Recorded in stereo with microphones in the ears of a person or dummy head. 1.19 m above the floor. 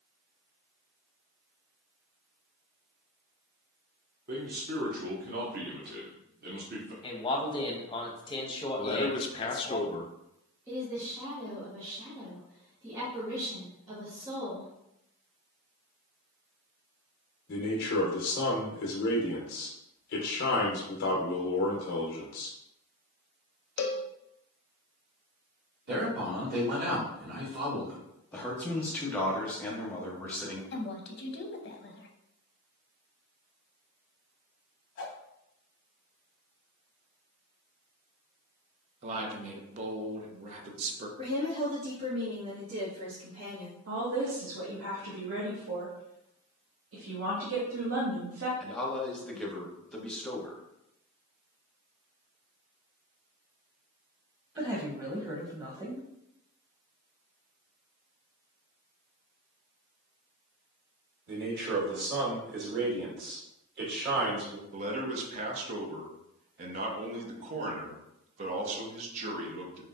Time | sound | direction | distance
4.3 | a man speaking | 45° right (ahead or behind) | 0.6 m
7.0 | a man speaking | 25° left (ahead or behind) | 0.7 m
8.8 | a man speaking | 30° left (ahead or behind) | 0.6 m
10.7 | a woman speaking | 15° right (ahead or behind) | 0.9 m
17.5 | a man speaking | 60° left (ahead or behind) | 0.7 m
23.8 | a cowbell | 65° left (ahead or behind) | 0.5 m
25.9 | a man speaking | 45° right (ahead or behind) | 1.4 m
28.3 | a man speaking | 10° left (ahead or behind) | 0.9 m
30.7 | a woman speaking | 55° left (ahead or behind) | 0.7 m
35.0 | a whoosh | 55° left (ahead or behind) | 1.3 m
39.0 | a man speaking | 40° right (ahead or behind) | 0.7 m
41.2 | a woman speaking | 45° right (ahead or behind) | 1.7 m
43.9 | a woman speaking | 70° right (ahead or behind) | 1.0 m
48.6 | a man speaking | 5° left (ahead or behind) | 0.8 m
54.6 | a woman speaking | 15° right (ahead or behind) | 0.9 m
61.3 | a man speaking | 55° right (ahead or behind) | 1.5 m
64.7 | a man speaking | 40° right (ahead or behind) | 0.7 m